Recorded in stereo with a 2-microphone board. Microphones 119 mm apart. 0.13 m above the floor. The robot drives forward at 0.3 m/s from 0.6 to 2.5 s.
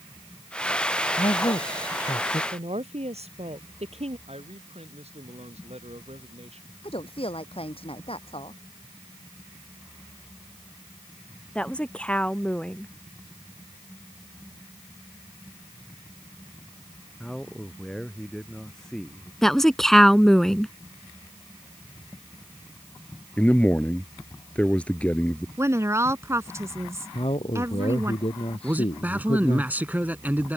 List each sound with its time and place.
1.2 s a man speaking: 55° left (ahead or behind)
2.5 s a woman speaking: 70° right (ahead or behind)
4.3 s a man speaking: 65° right (ahead or behind)
6.8 s a woman speaking: 55° left (ahead or behind)
11.6 s a woman speaking: 10° left (ahead or behind)
17.2 s a man speaking: 5° left (ahead or behind)
19.4 s a woman speaking: 5° left (ahead or behind)
23.4 s a man speaking: 10° left (ahead or behind)
25.6 s a woman speaking: 25° right (ahead or behind)
27.1 s a man speaking: 60° left (ahead or behind)
28.6 s a man speaking: 15° right (ahead or behind)